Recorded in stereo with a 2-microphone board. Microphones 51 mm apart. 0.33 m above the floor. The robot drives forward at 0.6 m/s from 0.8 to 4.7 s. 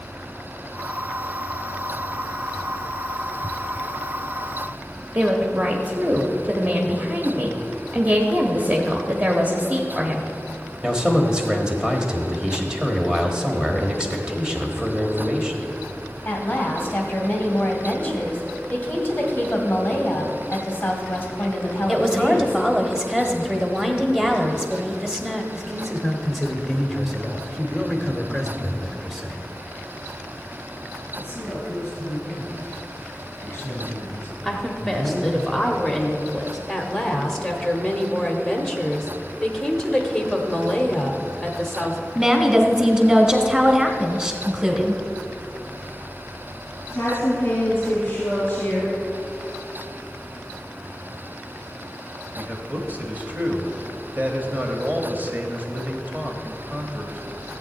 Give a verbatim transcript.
They looked right through to the man behind me and gave him the signal that there was a seat for him. Now some of his friends advised him that he should tarry a while somewhere in expectation of further information. At last, after many more adventures, they came to the Cape of Malaya at the southwest point of the Peloponnese. It was hard to follow his cousin through the winding galleries beneath the snow. His case is not considered dangerous at all. He will recover presently, let her say. I confess that if I were in your place. At last, after many more adventures, they came to the Cape of Malaya at the south. Mammy doesn't seem to know just how it happened, she concluded. Has companions to be sure cheer. We have books, it is true. That is not at all the same as living talk and converse.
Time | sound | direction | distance
5.2 | a woman speaking | 30° right (ahead or behind) | 0.9 m
10.8 | a man speaking | 15° right (ahead or behind) | 1.3 m
16.2 | a woman speaking | 30° left (ahead or behind) | 2.5 m
21.9 | a woman speaking | 15° right (ahead or behind) | 1.1 m
25.5 | a man speaking | centre (ahead or behind) | 1.3 m
31.2 | a man speaking | 35° left (ahead or behind) | 4 m
34.5 | a woman speaking | centre (ahead or behind) | 0.9 m
36.7 | a woman speaking | 5° left (ahead or behind) | 1.2 m
42.1 | a woman speaking | 15° right (ahead or behind) | 1.2 m
46.9 | a woman speaking | 45° left (ahead or behind) | 3.5 m
52.4 | a man speaking | 35° right (ahead or behind) | 1.2 m